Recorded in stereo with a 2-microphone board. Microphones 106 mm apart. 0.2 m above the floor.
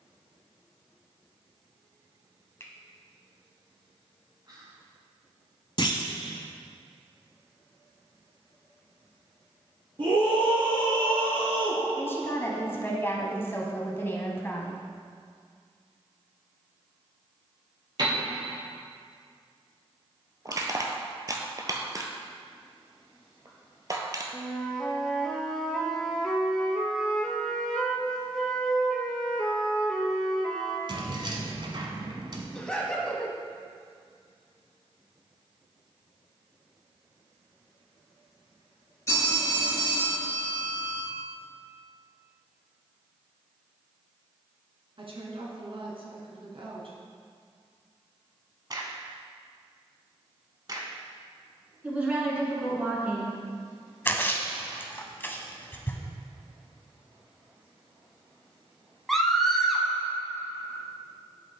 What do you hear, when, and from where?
2.6 s a finger snap: 25° left (ahead or behind), 1.0 m
4.5 s whispering: 40° right (ahead or behind), 2.5 m
5.8 s a clunk: 45° left (ahead or behind), 0.7 m
10.0 s a scream: 55° right (ahead or behind), 2 m
12.0 s a woman speaking: 25° left (ahead or behind), 1.0 m
18.0 s a piano: 45° right (ahead or behind), 2.5 m
20.4 s crushing: 35° right (ahead or behind), 0.9 m
24.3 s a flute: 5° left (ahead or behind), 1.1 m
30.9 s keys jangling: 50° right (ahead or behind), 1.0 m
32.5 s laughter: 10° left (ahead or behind), 1.3 m
39.1 s a phone ringing: 25° left (ahead or behind), 1.8 m
45.0 s a woman speaking: 60° right (ahead or behind), 1.8 m
48.7 s a crack: 40° right (ahead or behind), 1.0 m
51.8 s a woman speaking: 15° right (ahead or behind), 2.5 m
54.0 s a splash: 20° left (ahead or behind), 0.7 m
59.1 s a scream: centre (ahead or behind), 1.1 m